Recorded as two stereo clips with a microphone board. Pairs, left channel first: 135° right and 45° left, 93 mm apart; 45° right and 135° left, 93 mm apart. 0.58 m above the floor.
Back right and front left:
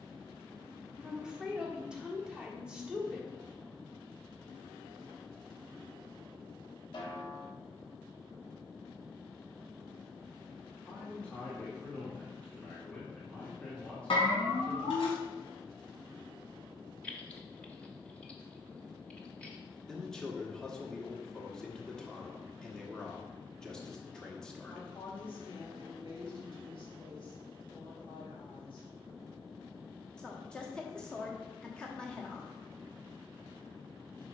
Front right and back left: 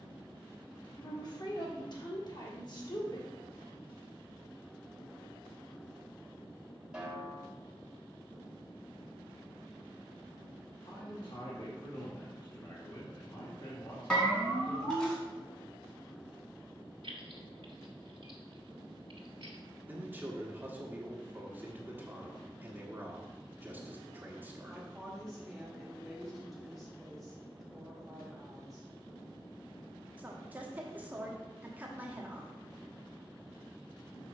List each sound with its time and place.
1.0 s a woman speaking: 35° right, 1.5 m
6.9 s a snare drum: 145° right, 2.5 m
10.8 s a man speaking: 60° right, 1.7 m
14.1 s a bell: 125° right, 2.5 m
17.0 s keys jangling: 145° left, 1.3 m
19.9 s a man speaking: 155° left, 1.3 m
24.7 s a woman speaking: 135° right, 3 m
30.2 s a woman speaking: 165° left, 1.2 m